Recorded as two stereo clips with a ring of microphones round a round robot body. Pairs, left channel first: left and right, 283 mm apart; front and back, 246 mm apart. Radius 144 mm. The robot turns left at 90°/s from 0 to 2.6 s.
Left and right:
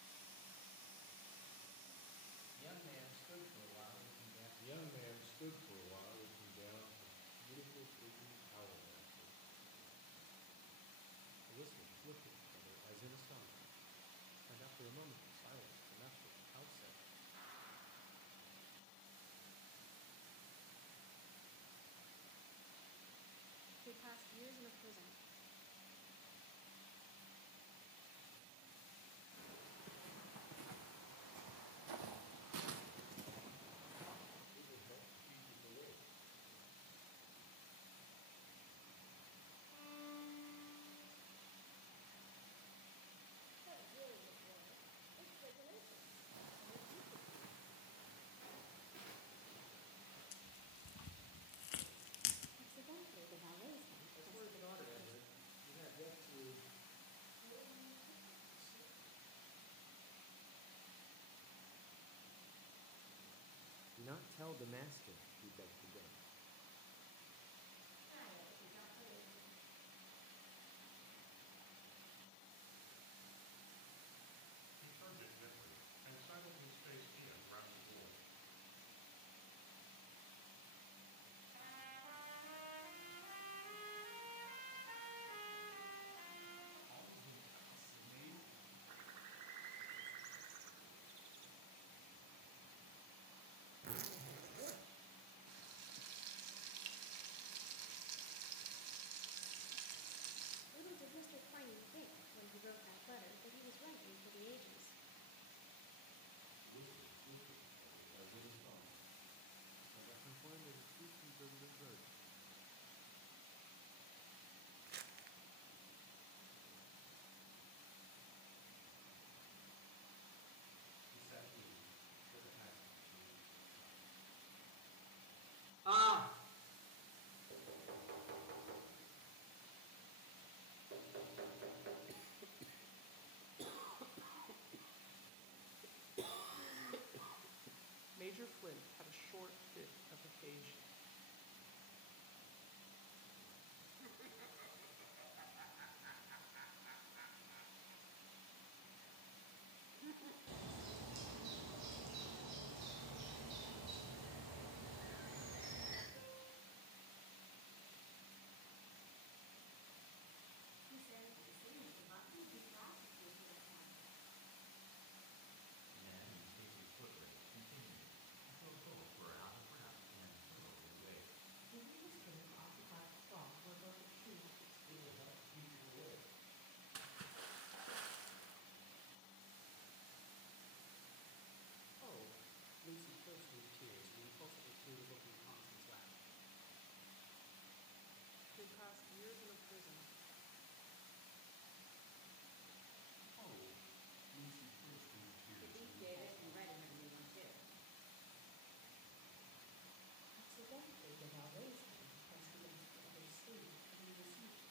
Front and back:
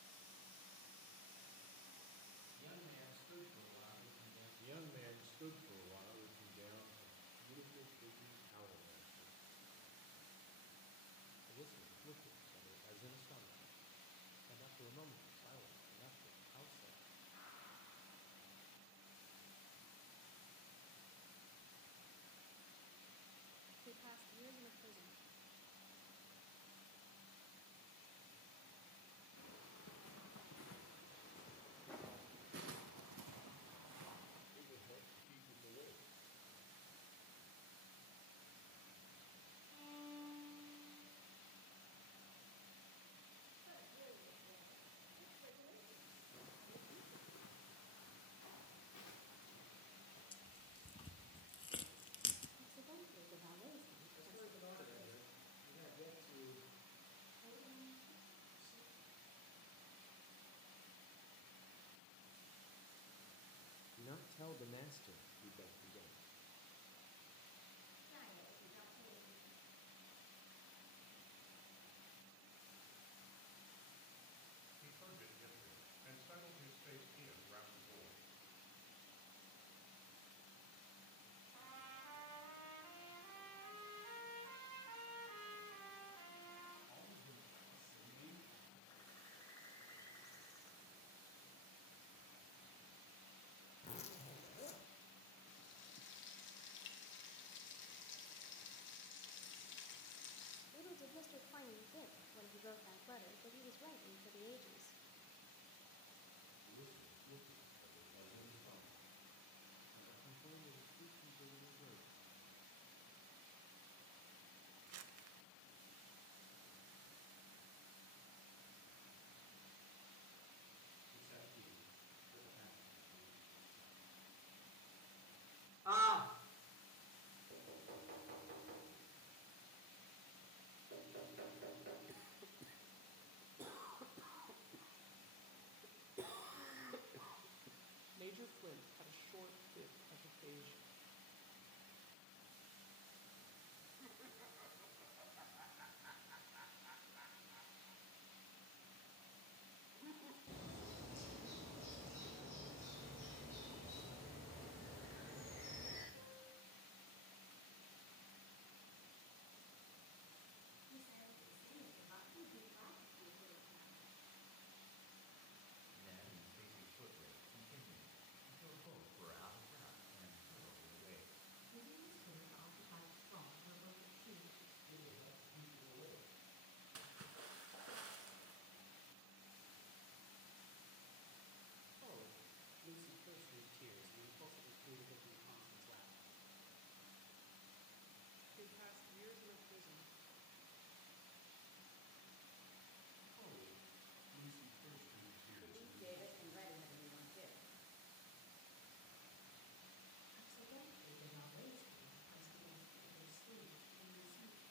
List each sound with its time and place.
2.5 s a man speaking: straight behind, 2.5 m; by 4.5 s 175° left, 2.5 m
4.6 s a man speaking: 150° left, 1.3 m
11.5 s a man speaking: 50° right, 0.9 m
17.3 s a gunshot: 25° right, 7.5 m
23.9 s a woman speaking: 150° right, 0.9 m
29.3 s footsteps: 40° right, 3 m; by 34.5 s straight behind, 2 m
34.5 s a man speaking: 45° left, 1.4 m
39.7 s a violin: 175° right, 3 m
43.6 s a woman speaking: 150° right, 1.2 m
46.3 s footsteps: 100° right, 1.1 m; by 50.2 s 25° right, 5.5 m
50.3 s tearing paper: 70° left, 0.8 m
52.6 s a woman speaking: 135° right, 1.1 m
54.1 s a man speaking: 20° left, 1.8 m
57.4 s a woman speaking: 115° right, 3 m
64.0 s a man speaking: 20° right, 0.8 m
68.1 s a woman speaking: 50° right, 3 m
74.8 s a man speaking: 95° right, 2.5 m
81.5 s a trumpet: 155° right, 2 m
86.9 s a man speaking: 70° right, 2.5 m
88.9 s a bird: 75° right, 0.5 m
93.8 s a zipper: 50° right, 0.8 m
95.5 s frying: 50° right, 0.9 m
100.7 s a woman speaking: 65° left, 1.1 m
106.6 s a man speaking: 50° right, 6 m
110.2 s a man speaking: 15° right, 1.0 m
114.9 s crumpling: 145° right, 0.6 m
121.1 s a man speaking: 65° right, 4.5 m
125.8 s a scream: 120° right, 1.3 m
127.5 s knocking: 135° right, 1.8 m
132.1 s a cough: 115° right, 0.8 m
138.2 s a woman speaking: 170° right, 0.9 m
144.0 s laughter: 100° right, 1.0 m
150.5 s a bird: 85° right, 2.5 m
156.1 s a piano: 20° right, 5.5 m
160.9 s a woman speaking: 40° right, 4.5 m
162.3 s a woman speaking: 115° right, 4 m
165.9 s a man speaking: 90° right, 2 m
171.7 s a woman speaking: 155° right, 2 m
174.9 s a man speaking: 20° right, 3 m
176.9 s a splash: 135° right, 1.3 m
182.0 s a man speaking: 150° left, 1.7 m
188.6 s a woman speaking: 160° left, 1.0 m
193.4 s a man speaking: 165° left, 2 m
195.6 s a woman speaking: 80° right, 1.5 m
200.3 s a woman speaking: 20° right, 2 m